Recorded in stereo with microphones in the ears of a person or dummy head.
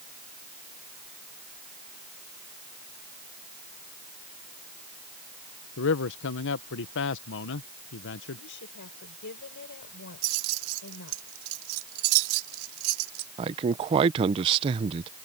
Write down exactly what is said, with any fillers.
The river's coming up pretty fast, Mona, he ventured. You should have forgiven it at once, and not. I can quite understand it.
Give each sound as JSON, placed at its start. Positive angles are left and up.
{"t": 5.8, "sound": "a man speaking", "side_deg": 70}
{"t": 8.4, "sound": "a woman speaking", "side_deg": 60}
{"t": 10.2, "sound": "keys jangling", "side_deg": -80}
{"t": 13.4, "sound": "a man speaking", "side_deg": -30}